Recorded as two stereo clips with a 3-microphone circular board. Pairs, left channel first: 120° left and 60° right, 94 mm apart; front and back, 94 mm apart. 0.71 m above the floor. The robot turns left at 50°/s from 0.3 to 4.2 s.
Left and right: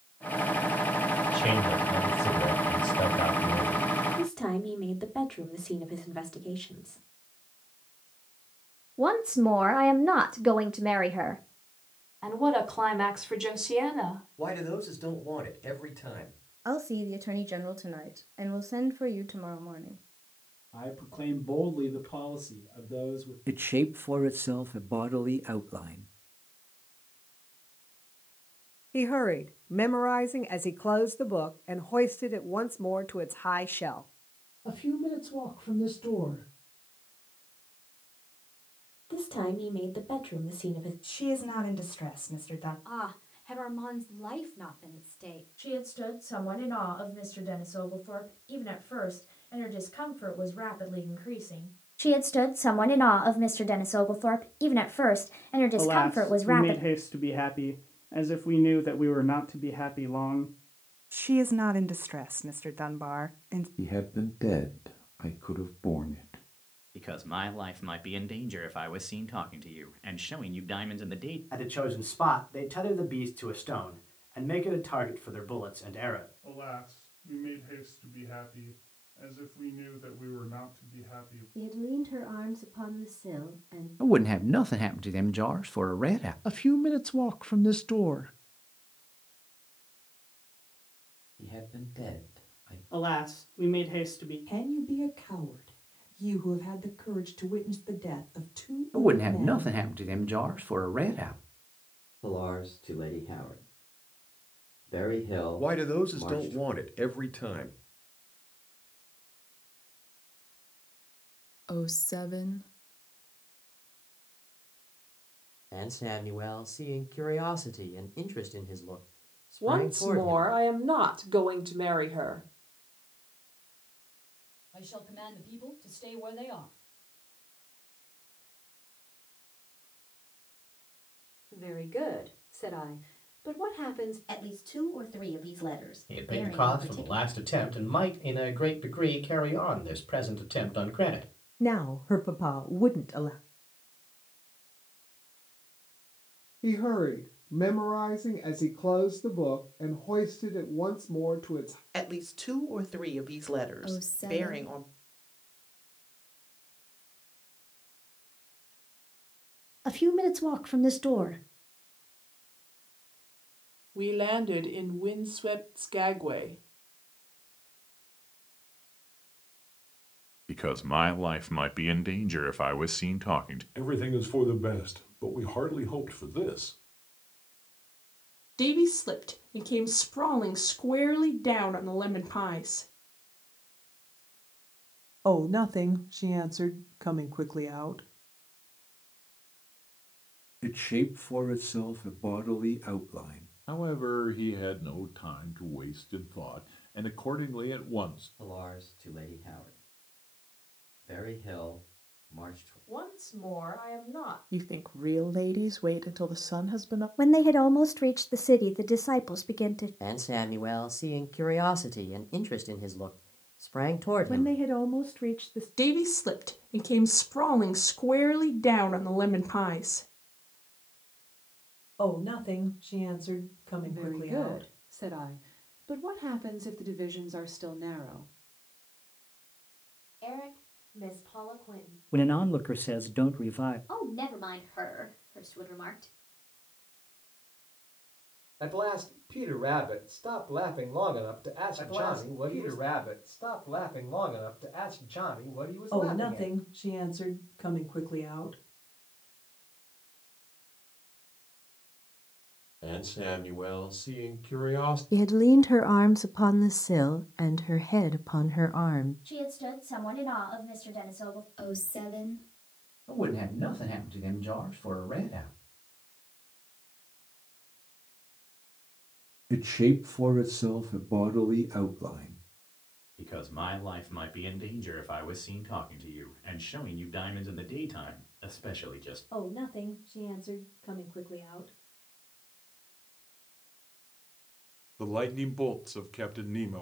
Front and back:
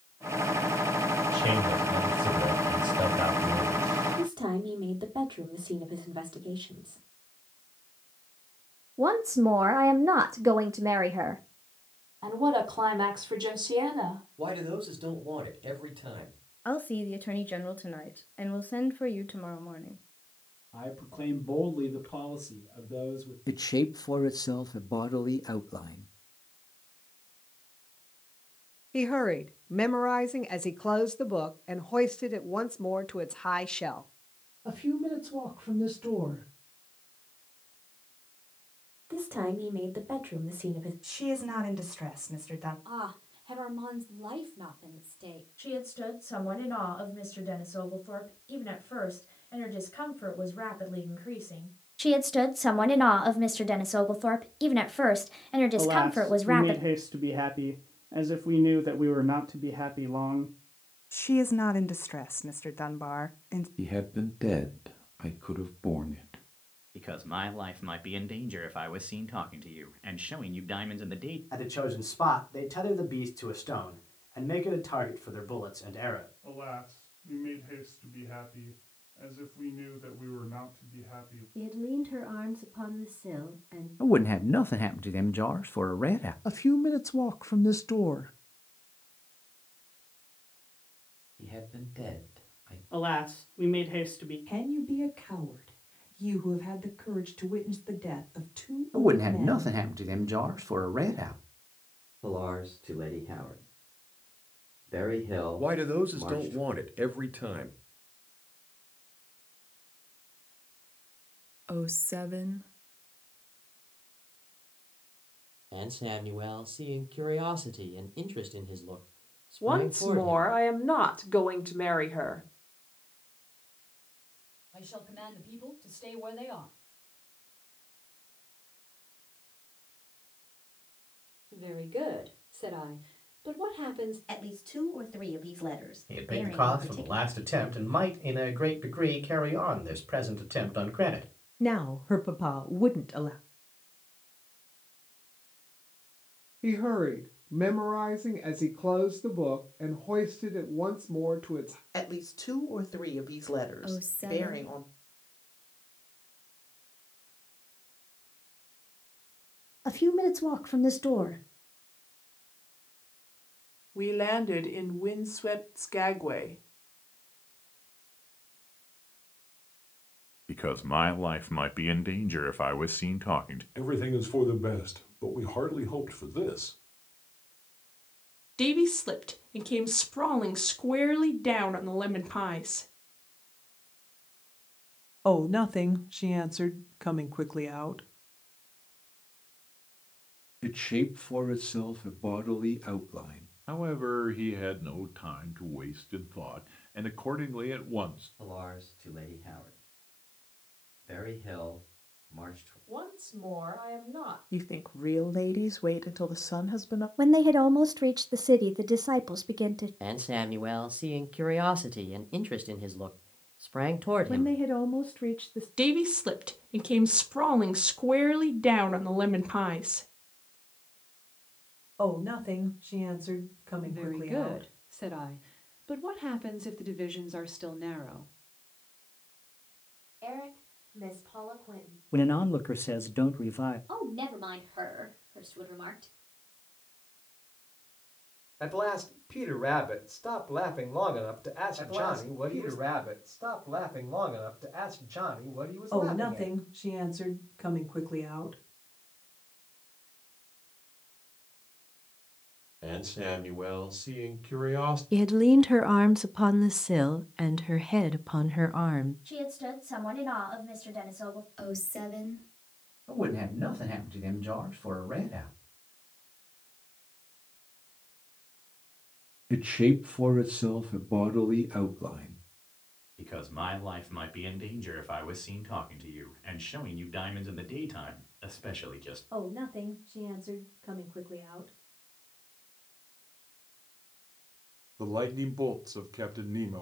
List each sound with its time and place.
1.3 s a man speaking: 135° right, 5 m; by 3.9 s 95° left, 5 m
4.2 s a woman speaking: 155° right, 2 m
9.0 s a woman speaking: 135° right, 0.7 m
12.2 s a woman speaking: 145° right, 2.5 m
14.4 s a man speaking: 175° left, 3 m
16.6 s a woman speaking: 55° right, 0.9 m
20.7 s a man speaking: 65° left, 4.5 m
23.5 s a man speaking: 5° right, 0.6 m
28.9 s a woman speaking: 75° left, 0.6 m
34.6 s a woman speaking: 105° left, 3 m
39.1 s a woman speaking: 115° left, 2.5 m
41.0 s a woman speaking: 95° left, 3.5 m
42.9 s a woman speaking: 160° right, 2.0 m
45.6 s a woman speaking: 65° left, 4.5 m
52.0 s a woman speaking: 90° left, 1.2 m
55.8 s a man speaking: 165° left, 0.6 m
61.1 s a woman speaking: 25° right, 0.5 m
63.8 s a man speaking: 85° left, 0.7 m
67.0 s a man speaking: 130° right, 1.0 m
71.5 s a man speaking: 50° left, 2.5 m
76.4 s a man speaking: 65° left, 3.5 m
81.5 s a woman speaking: 105° right, 1.5 m
84.0 s a man speaking: 30° left, 0.6 m
86.5 s a woman speaking: 40° left, 0.6 m
91.4 s a man speaking: 80° left, 3 m
92.9 s a man speaking: 75° left, 2.5 m
94.5 s a woman speaking: 75° left, 3.5 m
98.9 s a man speaking: 130° right, 1.3 m
102.2 s a man speaking: 110° left, 1.9 m
105.6 s a man speaking: 160° left, 1.1 m
111.7 s a woman speaking: 130° left, 0.6 m
115.7 s a man speaking: 175° left, 1.4 m
119.6 s a woman speaking: 75° right, 1.3 m
124.7 s a woman speaking: 75° left, 5 m
131.5 s a woman speaking: 175° left, 2.5 m
134.3 s a woman speaking: 80° left, 4.5 m
136.1 s a man speaking: 115° left, 3.5 m
141.6 s a woman speaking: 80° left, 0.7 m
146.6 s a woman speaking: 105° left, 1.0 m
151.9 s a woman speaking: 25° left, 1.4 m
153.8 s a woman speaking: 115° left, 1.2 m
159.8 s a woman speaking: 20° left, 1.2 m
163.9 s a woman speaking: 55° right, 1.1 m
170.5 s a man speaking: 40° left, 0.6 m
173.8 s a man speaking: 55° left, 1.9 m
178.6 s a woman speaking: 80° left, 1.7 m
185.2 s a woman speaking: 95° right, 0.8 m
190.6 s a man speaking: 70° left, 1.1 m
193.7 s a man speaking: 105° left, 0.8 m
198.4 s a man speaking: 80° left, 4 m
202.9 s a woman speaking: 160° left, 2.5 m
204.5 s a woman speaking: 40° right, 0.7 m
207.2 s a woman speaking: 155° left, 0.6 m
210.0 s a man speaking: 120° left, 0.9 m
214.3 s a woman speaking: 60° left, 1.0 m
215.8 s a woman speaking: 110° left, 1.0 m
222.0 s a woman speaking: 110° left, 3 m
223.8 s a woman speaking: 100° right, 1.5 m
230.2 s a woman speaking: 115° left, 3 m
232.1 s a man speaking: 55° left, 0.9 m
233.9 s a woman speaking: 165° left, 2.5 m
238.6 s a man speaking: 80° right, 1.8 m
241.8 s a man speaking: 120° left, 3.5 m
245.9 s a woman speaking: 95° left, 4.5 m
252.8 s a man speaking: 100° left, 2.5 m
255.1 s a woman speaking: 100° left, 0.6 m
259.2 s a woman speaking: 100° left, 4.5 m
261.6 s a woman speaking: 85° left, 3.5 m
263.1 s a man speaking: 110° left, 3.5 m
269.5 s a man speaking: 105° right, 0.9 m
273.2 s a man speaking: 85° left, 3.5 m
279.3 s a woman speaking: 120° left, 1.8 m
285.0 s a man speaking: 150° right, 1.4 m